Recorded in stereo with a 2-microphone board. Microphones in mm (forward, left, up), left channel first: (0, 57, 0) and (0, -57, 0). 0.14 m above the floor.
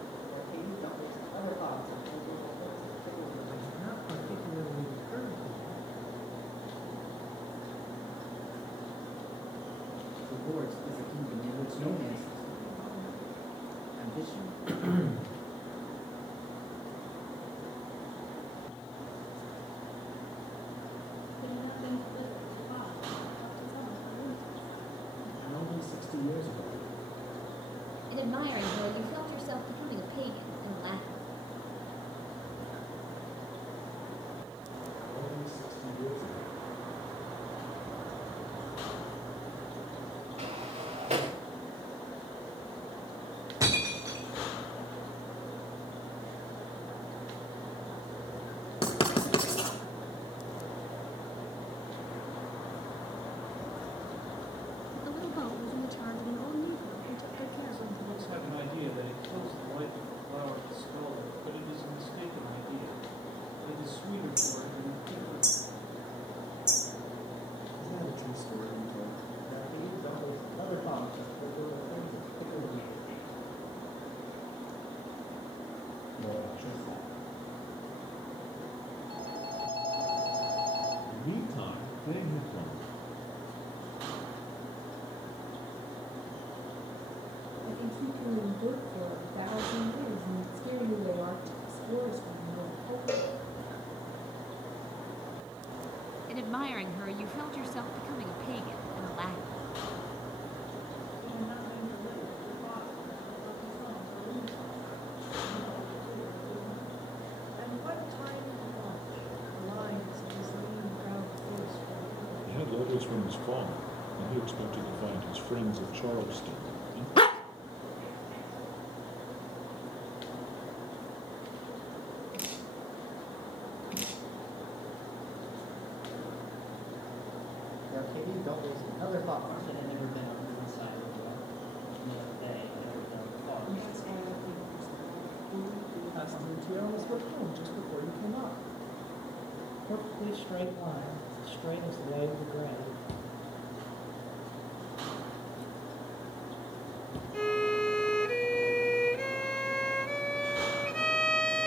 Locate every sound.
0.3 s a man speaking: 75° left (ahead or behind), 6.5 m
3.5 s a man speaking: 15° left (ahead or behind), 2.5 m
10.3 s a man speaking: 10° right (ahead or behind), 5.5 m
14.7 s throat clearing: 10° right (ahead or behind), 5 m
21.3 s a woman speaking: 80° left, 7 m
25.4 s a man speaking: 60° left (ahead or behind), 5.5 m
28.1 s a woman speaking: 45° right (ahead or behind), 3.5 m
35.0 s a man speaking: 30° left (ahead or behind), 5 m
40.4 s a sliding door: 80° right, 5.5 m
43.6 s breaking glass: 30° right (ahead or behind), 5 m
48.8 s writing: 55° left (ahead or behind), 3.5 m
55.0 s a woman speaking: 35° left (ahead or behind), 1.5 m
57.7 s a man speaking: 55° right (ahead or behind), 5.5 m
64.4 s hammering: 10° right (ahead or behind), 6.5 m
67.8 s a man speaking: 35° left (ahead or behind), 4 m
69.5 s a man speaking: 75° left (ahead or behind), 6.5 m
76.2 s a man speaking: 70° left (ahead or behind), 4.5 m
79.1 s a phone ringing: 50° right (ahead or behind), 1.7 m
81.1 s a man speaking: 60° left (ahead or behind), 3.5 m
87.7 s a woman speaking: 75° right (ahead or behind), 6 m
93.1 s a cowbell: 25° left (ahead or behind), 7 m
96.3 s a woman speaking: centre (ahead or behind), 1.0 m
101.1 s a woman speaking: 35° left (ahead or behind), 8 m
107.6 s a woman speaking: 40° right (ahead or behind), 9 m
112.5 s a man speaking: 65° right (ahead or behind), 3.5 m
117.2 s a dog barking: 55° left (ahead or behind), 0.6 m
122.3 s dripping: 15° right (ahead or behind), 1.9 m
127.9 s a man speaking: 50° right (ahead or behind), 5 m
129.5 s a man speaking: 75° left (ahead or behind), 7.5 m
133.7 s a woman speaking: 70° right (ahead or behind), 8 m
136.1 s a woman speaking: 70° right (ahead or behind), 5 m
139.9 s a man speaking: 65° left (ahead or behind), 4 m
143.1 s a drawer: 75° left (ahead or behind), 1.5 m
147.3 s a violin: 5° left (ahead or behind), 0.6 m